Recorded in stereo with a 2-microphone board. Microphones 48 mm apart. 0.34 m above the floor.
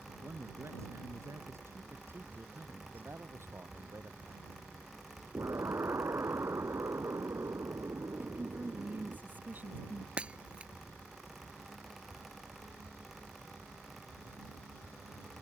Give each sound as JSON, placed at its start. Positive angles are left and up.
{"t": 0.2, "sound": "a man speaking", "side_deg": -75}
{"t": 2.9, "sound": "a man speaking", "side_deg": -60}
{"t": 5.3, "sound": "an explosion", "side_deg": -65}
{"t": 8.2, "sound": "a woman speaking", "side_deg": -40}
{"t": 10.2, "sound": "breaking glass", "side_deg": -25}